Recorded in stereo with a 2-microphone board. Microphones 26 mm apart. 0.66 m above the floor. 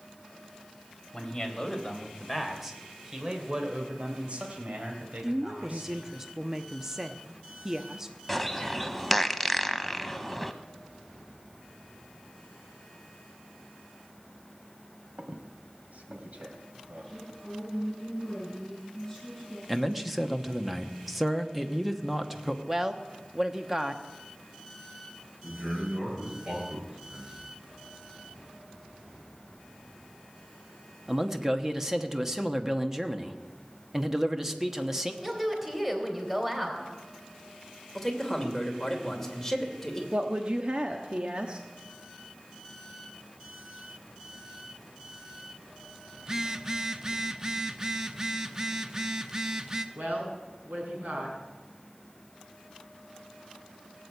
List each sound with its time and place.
1.1 s a man speaking: 15° left (ahead or behind), 3 m; by 6.2 s 75° right (ahead or behind), 4 m
5.2 s a woman speaking: 20° right (ahead or behind), 0.8 m
8.3 s a bird: 5° left (ahead or behind), 0.7 m
15.2 s a squeak: 60° right (ahead or behind), 1.7 m
17.0 s a woman speaking: 20° left (ahead or behind), 9 m
19.7 s a man speaking: 5° right (ahead or behind), 0.9 m
22.7 s a woman speaking: 15° right (ahead or behind), 1.0 m
25.4 s a man speaking: 20° right (ahead or behind), 9 m
31.1 s a man speaking: 15° right (ahead or behind), 1.1 m
35.2 s a woman speaking: 5° right (ahead or behind), 3 m
38.0 s a man speaking: 10° left (ahead or behind), 2.5 m
40.1 s a woman speaking: 45° right (ahead or behind), 1.0 m
46.2 s a phone buzzing: 25° right (ahead or behind), 0.8 m
50.0 s a woman speaking: 80° right, 7 m